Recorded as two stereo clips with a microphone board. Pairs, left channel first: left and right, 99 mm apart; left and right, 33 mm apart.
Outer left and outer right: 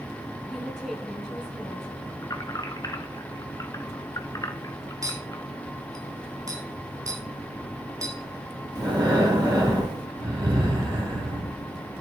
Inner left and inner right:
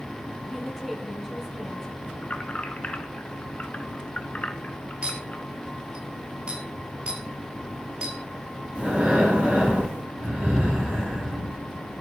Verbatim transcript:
He had taken into his hands.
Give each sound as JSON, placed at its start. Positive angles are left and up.
{"t": 0.5, "sound": "a woman speaking", "side_deg": -5, "distance_m": 1.3}
{"t": 2.2, "sound": "keys jangling", "side_deg": 35, "distance_m": 1.2}
{"t": 5.0, "sound": "a clink", "side_deg": -35, "distance_m": 1.6}
{"t": 8.8, "sound": "breathing", "side_deg": -45, "distance_m": 3.5}